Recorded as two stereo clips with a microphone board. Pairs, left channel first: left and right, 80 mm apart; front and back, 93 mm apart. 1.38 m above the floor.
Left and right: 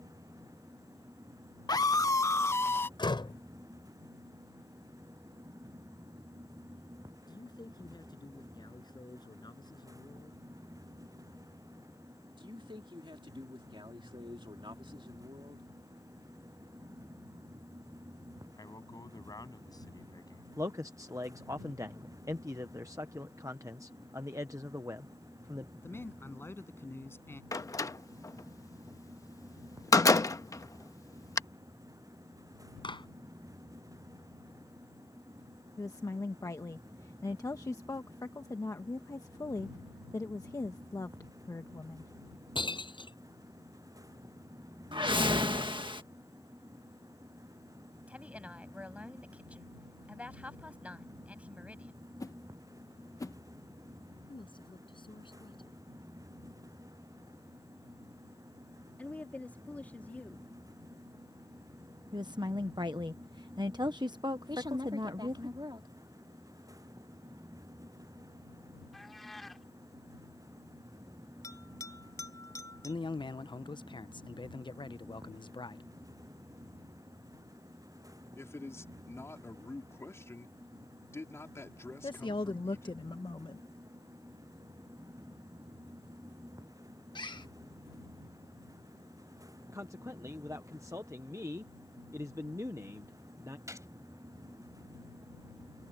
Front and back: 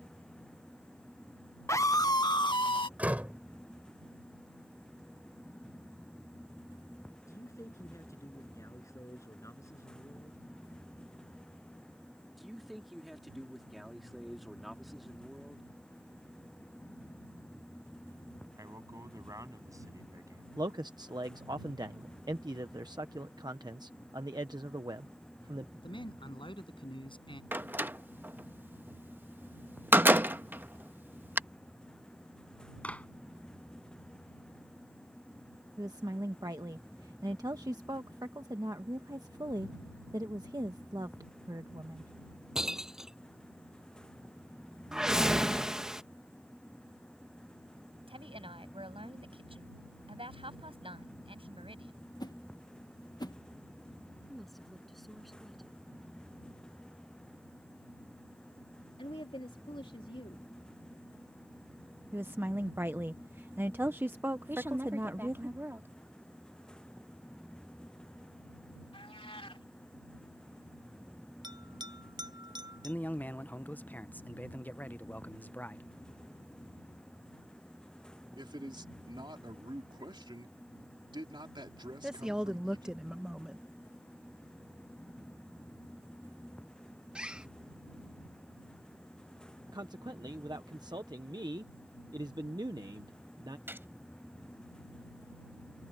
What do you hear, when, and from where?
1.7 s a scream: 60° left; by 2.9 s 30° left
3.0 s a door slam: 105° left
7.3 s a man speaking: 60° left
12.4 s a man speaking: 90° right
18.6 s a man speaking: 125° left
20.6 s a man speaking: 135° right
25.8 s a man speaking: 30° left
27.5 s a door slam: 120° left
32.8 s a clap: 75° left
35.8 s a woman speaking: 135° left
42.5 s breaking glass: 95° left
44.9 s a whoosh: 95° right
48.1 s a woman speaking: 165° right
52.2 s a whoosh: 45° left
54.3 s a woman speaking: 90° left
59.0 s a woman speaking: 20° left
62.1 s a woman speaking: 115° right
64.5 s a woman speaking: 115° right
68.9 s a cat meowing: straight ahead
71.4 s a bell: 140° left
72.8 s a man speaking: 75° left
78.4 s a man speaking: 145° left
82.0 s a woman speaking: 100° left
87.2 s a bird: 100° left
89.7 s a man speaking: 140° right
93.7 s a gunshot: 120° right